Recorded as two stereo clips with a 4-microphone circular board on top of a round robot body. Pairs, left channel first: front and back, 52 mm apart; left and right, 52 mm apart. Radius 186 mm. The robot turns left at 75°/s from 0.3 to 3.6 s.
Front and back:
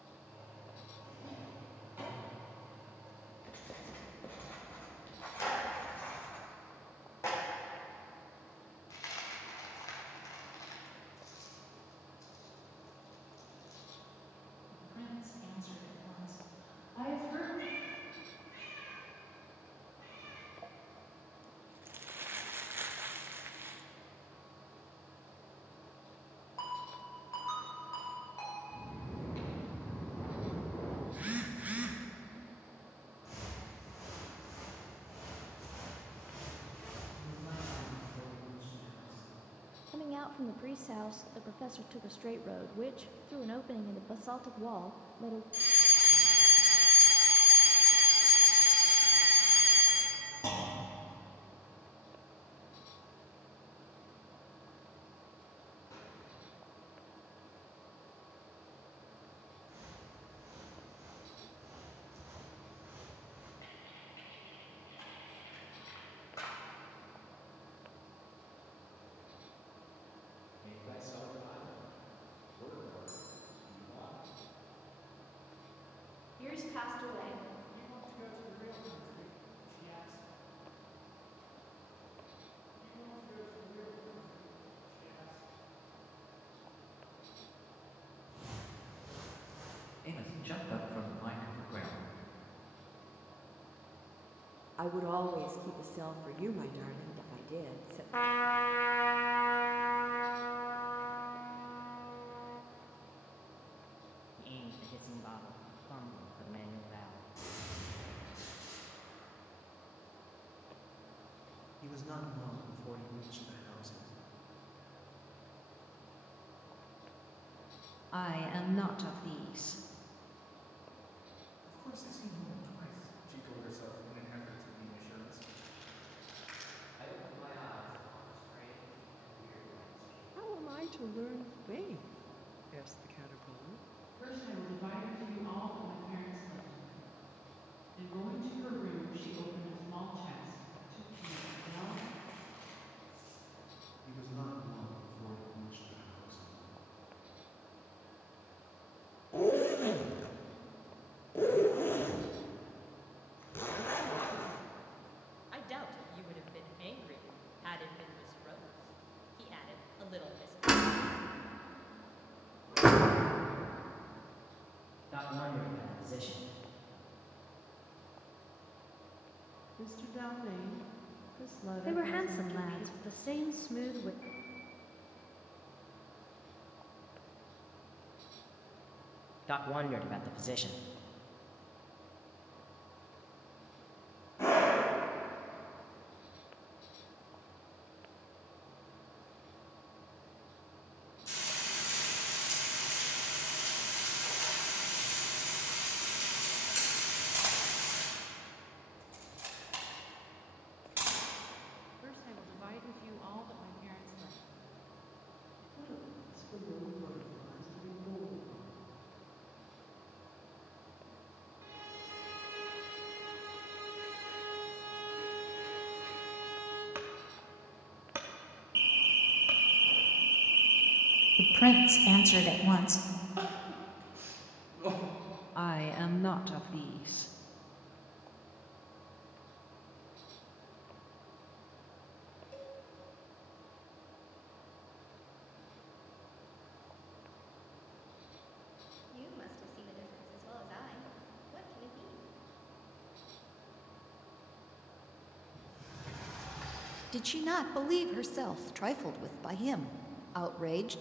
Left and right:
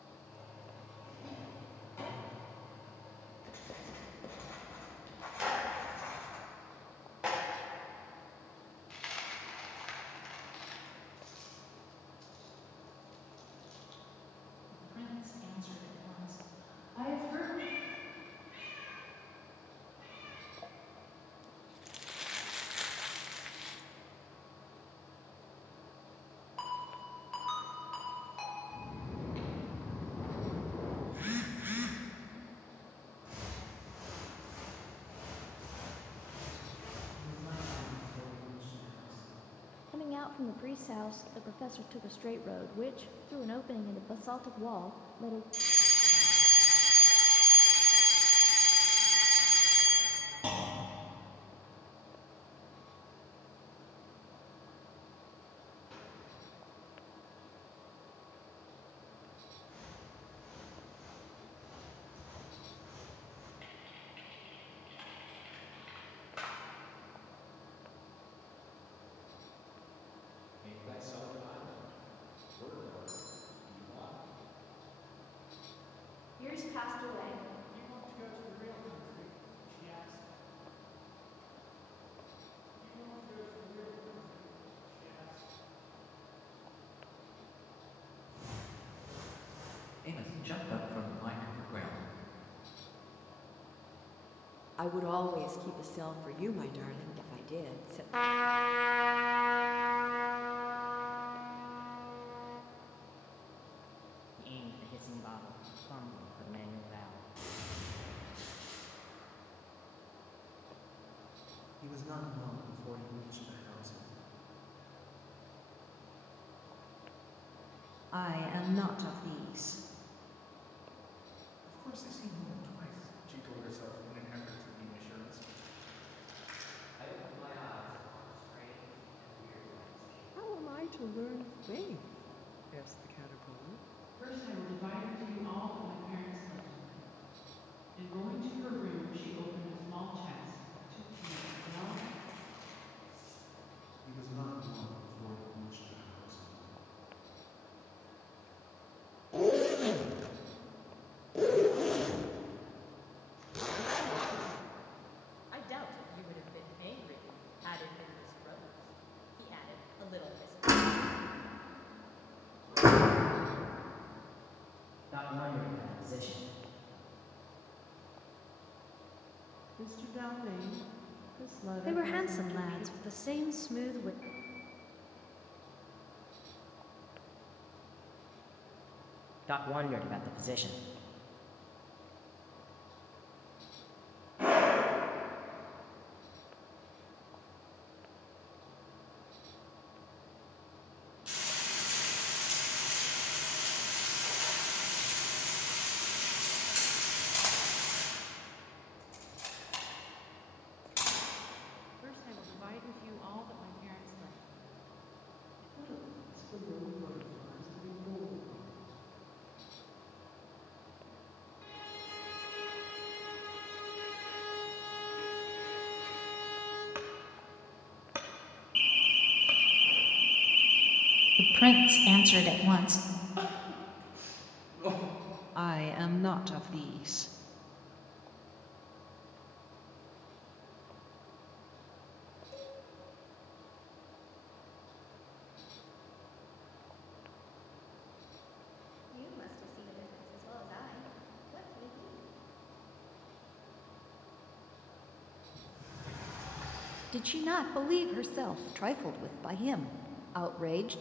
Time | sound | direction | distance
1.0 | a drawer | 160° right | 4.5 m
3.4 | writing | 60° left | 2 m
5.4 | a clap | 20° right | 3 m
8.9 | a dropped coin | 10° left | 0.8 m
14.7 | a woman speaking | 25° right | 3.5 m
17.6 | a cat meowing | 25° right | 2 m
20.6 | crumpling | 170° right | 0.9 m
26.6 | a ringtone | 10° left | 1.9 m
28.7 | snoring | 40° left | 3 m
31.1 | a phone buzzing | 130° right | 1.0 m
33.2 | footsteps | 25° right | 2.5 m
37.2 | a man speaking | 35° right | 4.5 m
39.9 | a woman speaking | 130° left | 0.6 m
45.5 | a fire alarm | 160° left | 2 m
50.4 | a clunk | 30° right | 1.6 m
55.9 | a squeak | 10° left | 1.8 m
59.7 | footsteps | 150° left | 2 m
63.6 | typing on a keyboard | 10° right | 0.6 m
70.6 | a man speaking | 10° right | 3.5 m
73.1 | a bell | straight ahead | 1.6 m
76.4 | a woman speaking | 70° left | 2.5 m
77.7 | a man speaking | 25° left | 2.5 m
82.8 | a man speaking | 15° right | 4.5 m
88.3 | footsteps | 100° right | 0.9 m
90.0 | a man speaking | 50° left | 2 m
94.8 | a woman speaking | straight behind | 1.0 m
98.1 | a trumpet | straight ahead | 0.9 m
104.4 | a man speaking | 45° left | 0.7 m
107.4 | a gunshot | 15° left | 2.5 m
111.8 | a man speaking | 80° right | 1.8 m
118.1 | a woman speaking | 65° right | 0.9 m
121.7 | a man speaking | 10° left | 2.5 m
125.4 | crumpling | 80° right | 3.5 m
127.0 | a man speaking | 35° left | 4 m
130.4 | a woman speaking | 110° left | 0.6 m
134.2 | a woman speaking | 15° left | 4.5 m
141.1 | a dropped coin | 60° left | 1.4 m
144.1 | a man speaking | 55° left | 2 m
149.3 | a zipper | 10° left | 0.8 m
155.5 | a woman speaking | 95° left | 1.2 m
160.6 | a door slam | 100° right | 1.1 m
165.1 | a man speaking | 95° right | 2 m
169.8 | a woman speaking | 50° right | 1.1 m
171.9 | a woman speaking | 25° left | 0.8 m
174.2 | a piano | 35° left | 3 m
179.5 | a man speaking | 60° right | 0.9 m
184.4 | a scream | 30° right | 2 m
191.3 | frying | 20° right | 4.5 m
197.3 | a camera shutter | 135° left | 2 m
202.0 | a woman speaking | 135° right | 1.1 m
205.8 | a woman speaking | 35° right | 3 m
211.6 | a violin | 140° left | 0.8 m
216.9 | a clunk | 135° right | 0.5 m
218.8 | an alarm | 170° left | 0.7 m
221.4 | a woman speaking | 25° right | 0.9 m
223.4 | crying | 135° right | 1.1 m
225.6 | a woman speaking | 25° right | 0.8 m
232.5 | a cowbell | 65° left | 1.2 m
239.1 | a woman speaking | 90° left | 1.5 m
245.5 | a sliding door | 80° right | 4.5 m
247.1 | a woman speaking | 85° right | 0.7 m